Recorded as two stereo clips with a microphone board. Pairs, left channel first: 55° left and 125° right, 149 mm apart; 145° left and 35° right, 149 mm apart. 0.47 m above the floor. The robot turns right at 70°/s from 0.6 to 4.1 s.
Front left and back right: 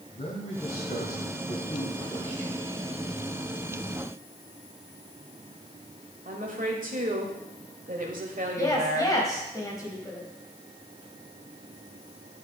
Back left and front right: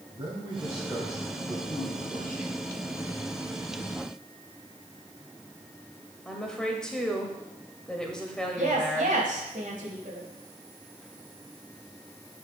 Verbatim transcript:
Then we discuss the food question. I'm afraid too that it was a failure. Yes, there. yes, they answered each other.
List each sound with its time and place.
0.1 s a man speaking: 20° left, 2 m; by 2.5 s 150° left, 2 m
6.2 s a woman speaking: 130° right, 1.6 m
8.6 s a woman speaking: 10° right, 2.5 m